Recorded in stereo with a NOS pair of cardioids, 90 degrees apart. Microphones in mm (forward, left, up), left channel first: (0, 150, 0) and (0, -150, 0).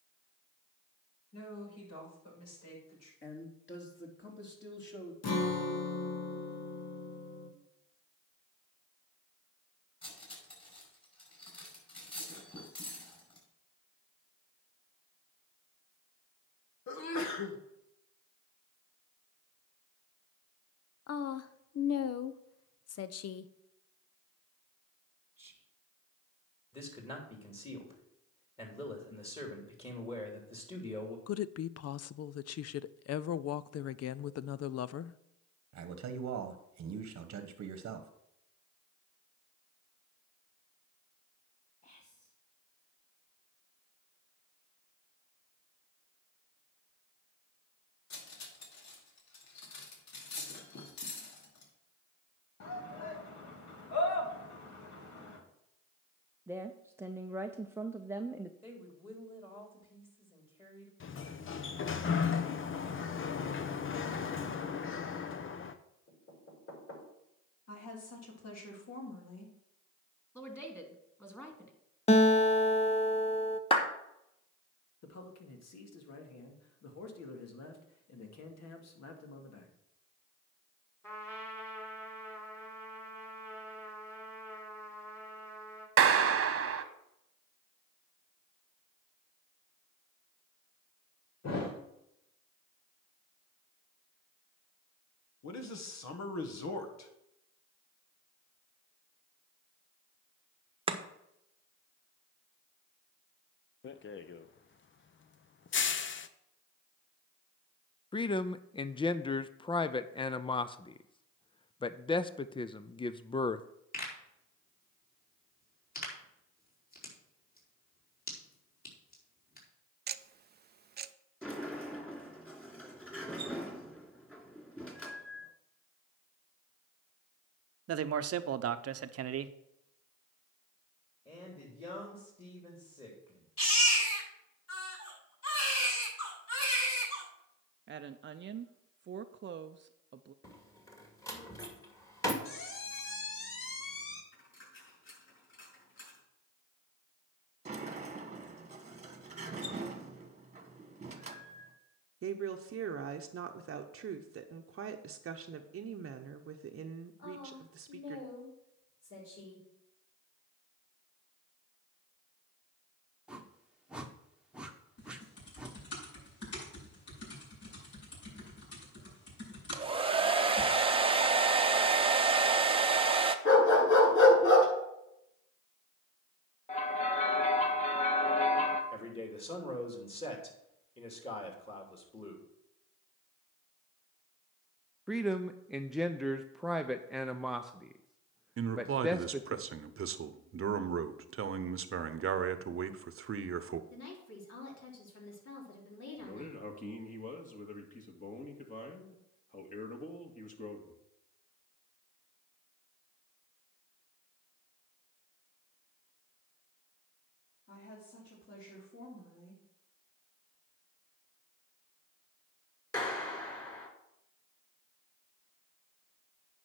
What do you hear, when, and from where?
1.3 s a woman speaking: 50° left, 6.5 m; by 3.1 s 60° left, 6 m
3.2 s a man speaking: 35° left, 3.5 m
5.2 s a guitar: 60° left, 2 m
10.0 s cutlery clinking: 20° left, 4.5 m
16.9 s a sneeze: 65° left, 1.9 m
21.1 s a woman speaking: 55° left, 0.8 m
25.4 s whispering: 10° right, 1.9 m
26.7 s a man speaking: 20° left, 3 m
31.3 s a woman speaking: 55° left, 0.5 m
35.7 s a man speaking: 65° right, 1.1 m
41.8 s whispering: 25° left, 1.6 m
48.1 s cutlery clinking: 65° left, 2.5 m
52.6 s a shout: 65° left, 3 m
56.5 s a woman speaking: 10° right, 0.6 m
58.6 s a woman speaking: 15° left, 3 m
61.0 s a sliding door: 45° left, 0.9 m
66.1 s knocking: 50° left, 6.5 m
67.7 s a woman speaking: 55° left, 3.5 m
70.3 s a woman speaking: 10° left, 3 m
72.1 s a guitar: 20° left, 0.9 m
73.7 s a clap: 20° left, 2.5 m
75.0 s a man speaking: 60° left, 2 m
81.0 s a trumpet: 10° left, 3 m
86.0 s a clap: 50° right, 1.2 m
91.4 s a thud: 60° left, 3.5 m
95.4 s a man speaking: 60° left, 1.9 m
100.9 s chopping: 20° right, 1.1 m
103.8 s a rattle: 40° left, 0.8 m
108.1 s a man speaking: 20° left, 0.5 m
113.9 s a pop: 30° left, 4 m
120.1 s ticking: 35° right, 0.5 m
121.4 s a sliding door: 5° left, 3 m
127.9 s a man speaking: 50° right, 0.8 m
131.2 s a man speaking: 20° left, 3 m
133.6 s a baby crying: 55° left, 6.5 m
137.9 s a woman speaking: 40° right, 0.6 m
140.4 s a door slam: 10° left, 2.5 m
142.4 s a squeak: 45° left, 1.9 m
144.3 s a dropped coin: 45° left, 5.5 m
147.7 s a sliding door: 20° right, 1.4 m
152.2 s a woman speaking: 45° right, 0.9 m
157.2 s a woman speaking: 50° left, 4.5 m
163.3 s a whoosh: 5° right, 1.2 m
165.0 s typing on a keyboard: 55° left, 6.5 m
169.7 s a hair dryer: 15° right, 0.9 m
173.4 s a dog barking: 45° left, 6.5 m
176.7 s a bell: 25° left, 1.6 m
178.9 s a man speaking: 20° left, 3 m
185.1 s a man speaking: straight ahead, 0.6 m
188.6 s a man speaking: 45° right, 1.0 m
193.9 s a woman speaking: 55° left, 3.5 m
196.2 s a man speaking: 25° left, 1.9 m
207.7 s a woman speaking: 40° left, 4 m
212.9 s a clap: 15° left, 4 m